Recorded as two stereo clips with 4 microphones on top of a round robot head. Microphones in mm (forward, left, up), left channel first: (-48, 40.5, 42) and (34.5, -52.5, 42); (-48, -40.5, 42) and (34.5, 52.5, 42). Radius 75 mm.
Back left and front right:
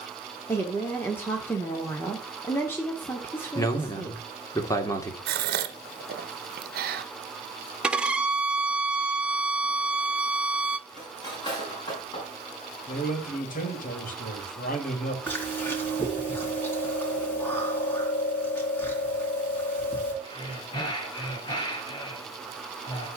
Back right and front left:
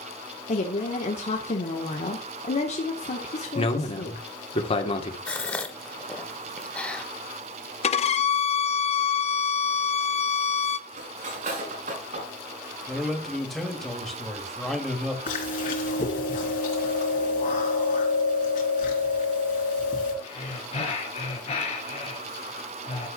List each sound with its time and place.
0.5 s a woman speaking: 155° right, 1.8 m
3.5 s a man speaking: 165° right, 2.5 m
5.3 s a gasp: 50° right, 1.0 m
7.8 s a violin: 130° right, 0.8 m
10.9 s cutlery clinking: 70° left, 5.5 m
12.9 s a man speaking: 140° left, 3 m
15.3 s chewing: 155° right, 4 m
20.2 s breathing: 170° right, 2.5 m